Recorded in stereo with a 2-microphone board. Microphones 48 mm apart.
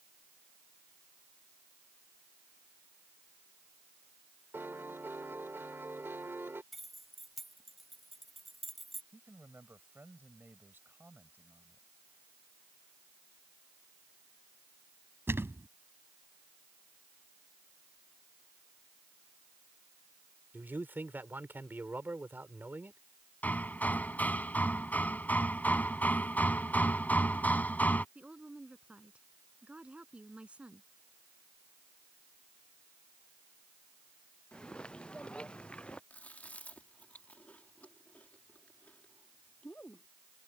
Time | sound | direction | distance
4.5 | a piano | 55° right (ahead or behind) | ?
6.7 | keys jangling | centre (ahead or behind) | ?
9.1 | a man speaking | 50° right (ahead or behind) | ?
15.3 | a thud | 55° right (ahead or behind) | ?
20.5 | a man speaking | 45° right (ahead or behind) | ?
23.4 | hammering | 35° left (ahead or behind) | ?
28.1 | a woman speaking | 25° right (ahead or behind) | ?
34.5 | footsteps | 20° left (ahead or behind) | ?
36.1 | chewing | 35° left (ahead or behind) | ?